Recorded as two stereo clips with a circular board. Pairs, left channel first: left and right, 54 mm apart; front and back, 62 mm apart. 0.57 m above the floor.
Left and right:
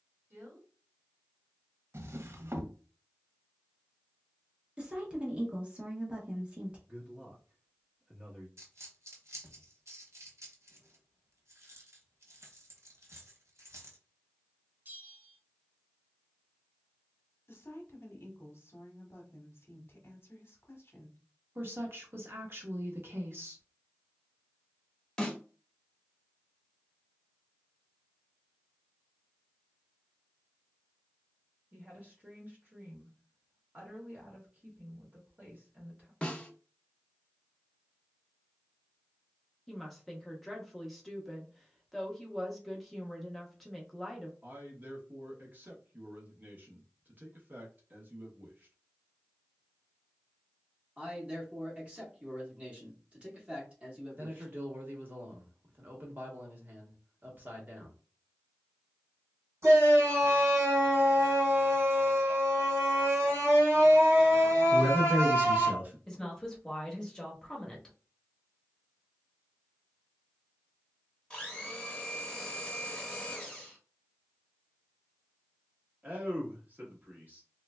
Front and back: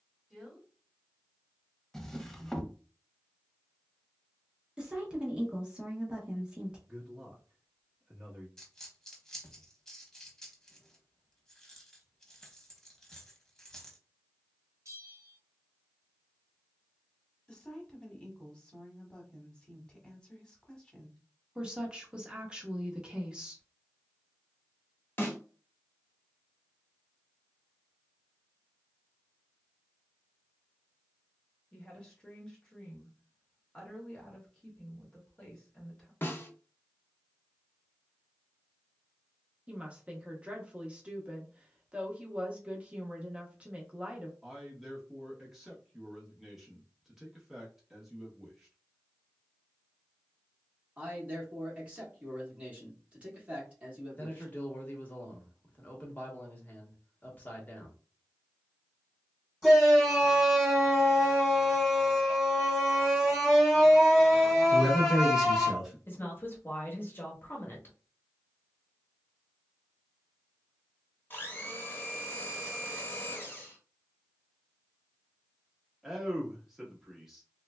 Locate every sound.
0.3 s a woman speaking: 100° right, 1.5 m
1.9 s a drawer: 80° right, 0.5 m
4.8 s a woman speaking: 125° right, 0.7 m
6.9 s a man speaking: 120° right, 1.0 m
8.6 s a dropped coin: 80° right, 0.7 m
14.8 s a bell: 140° right, 0.6 m
17.5 s a woman speaking: 75° left, 0.9 m
21.6 s a woman speaking: 110° right, 0.9 m
25.2 s a snare drum: 20° left, 0.9 m
31.7 s a woman speaking: 70° right, 1.2 m
36.2 s a snare drum: 30° left, 0.6 m
39.7 s a woman speaking: 170° left, 0.8 m
44.4 s a man speaking: 100° right, 0.7 m
51.0 s a man speaking: 130° right, 1.3 m
54.2 s a man speaking: 50° right, 1.0 m
59.6 s a shout: 90° right, 1.5 m
64.7 s a man speaking: 105° right, 0.7 m
66.1 s a woman speaking: 20° left, 0.9 m
71.3 s a blender: 30° left, 0.9 m
76.0 s a man speaking: 100° right, 1.1 m